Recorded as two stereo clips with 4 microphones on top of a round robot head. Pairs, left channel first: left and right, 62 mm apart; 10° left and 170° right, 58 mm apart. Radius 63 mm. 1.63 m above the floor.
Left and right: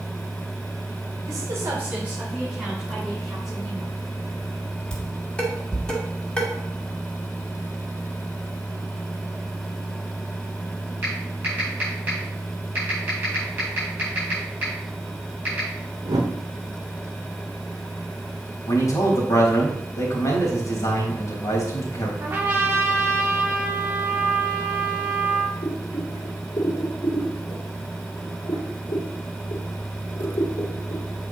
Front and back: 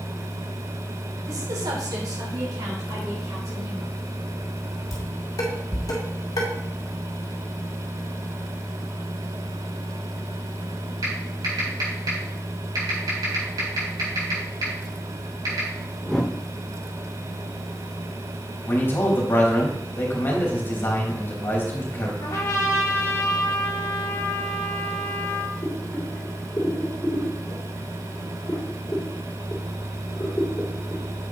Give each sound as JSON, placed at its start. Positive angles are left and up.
{"t": 1.3, "sound": "a woman speaking", "azimuth_deg": -135, "distance_m": 1.6}
{"t": 4.9, "sound": "dishes clattering", "azimuth_deg": 15, "distance_m": 2.0}
{"t": 11.0, "sound": "typing on a keyboard", "azimuth_deg": -165, "distance_m": 4.5}
{"t": 16.1, "sound": "a whoosh", "azimuth_deg": -80, "distance_m": 1.0}
{"t": 18.7, "sound": "a man speaking", "azimuth_deg": 60, "distance_m": 3.0}
{"t": 22.2, "sound": "a trumpet", "azimuth_deg": -30, "distance_m": 1.2}
{"t": 25.6, "sound": "boiling", "azimuth_deg": 65, "distance_m": 3.5}